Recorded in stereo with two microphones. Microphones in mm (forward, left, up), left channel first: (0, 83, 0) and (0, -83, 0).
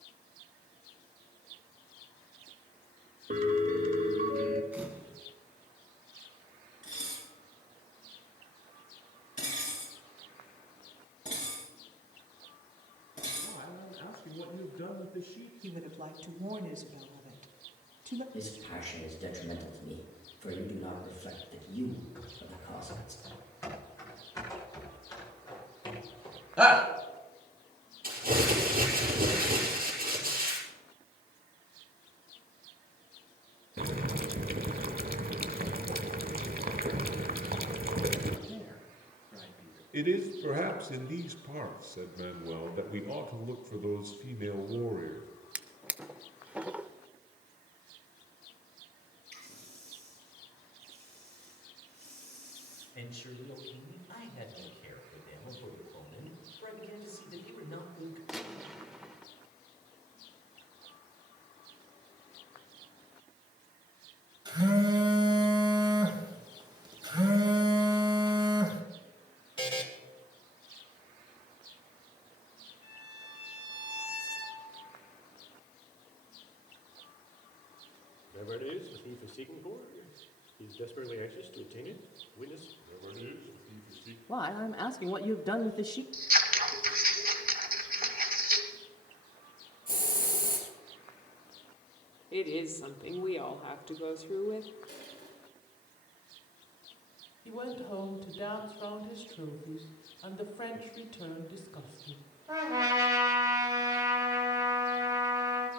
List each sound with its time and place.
3.3 s a piano: 55° right (ahead or behind), 1.8 m
4.7 s a camera shutter: 10° right (ahead or behind), 1.9 m
6.8 s dishes clattering: 45° left (ahead or behind), 5 m
13.4 s a man speaking: 75° left (ahead or behind), 4.5 m
15.6 s a woman speaking: 50° right (ahead or behind), 2.5 m
18.3 s a man speaking: 45° left (ahead or behind), 7.5 m
22.1 s running footsteps: 10° left (ahead or behind), 9 m; by 26.5 s 30° left (ahead or behind), 6 m
26.6 s a shout: 5° right (ahead or behind), 3.5 m
28.0 s crumpling: 60° right (ahead or behind), 5 m
33.8 s boiling: 65° right (ahead or behind), 1.0 m
38.5 s a man speaking: 5° left (ahead or behind), 7 m
39.9 s a man speaking: 55° right (ahead or behind), 2.5 m
45.5 s a drawer: 10° right (ahead or behind), 0.5 m
49.3 s a running tap: 80° left, 7 m
53.0 s a man speaking: 65° left (ahead or behind), 2.5 m
58.3 s a gunshot: centre (ahead or behind), 1.0 m
64.5 s a phone buzzing: 25° right (ahead or behind), 2.5 m
69.6 s a buzzer: 30° left (ahead or behind), 2 m
72.8 s a violin: 60° left (ahead or behind), 5.5 m
78.3 s a man speaking: 45° left (ahead or behind), 1.4 m
82.8 s a man speaking: 60° right (ahead or behind), 2 m
84.3 s a man speaking: 25° left (ahead or behind), 0.7 m
86.1 s scissors: 60° right (ahead or behind), 1.4 m
89.9 s a hiss: 55° left (ahead or behind), 3.5 m
92.3 s a woman speaking: 35° left (ahead or behind), 0.9 m
94.9 s crushing: 80° left, 5 m
97.5 s a woman speaking: 40° left (ahead or behind), 1.9 m
102.5 s a trumpet: 20° right (ahead or behind), 3 m